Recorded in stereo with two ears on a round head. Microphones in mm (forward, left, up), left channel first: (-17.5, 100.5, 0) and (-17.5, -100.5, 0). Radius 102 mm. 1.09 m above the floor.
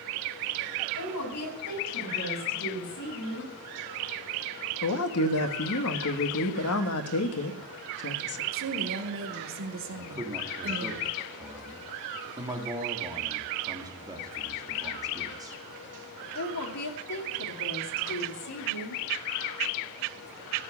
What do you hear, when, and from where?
0.9 s a woman speaking: 75° left (ahead or behind), 6.5 m; by 3.5 s 70° left (ahead or behind), 9 m
4.8 s a man speaking: 65° left (ahead or behind), 1.6 m
8.5 s a woman speaking: 60° right (ahead or behind), 3 m
10.0 s a man speaking: 15° right (ahead or behind), 2.5 m
16.4 s a woman speaking: 80° left, 3 m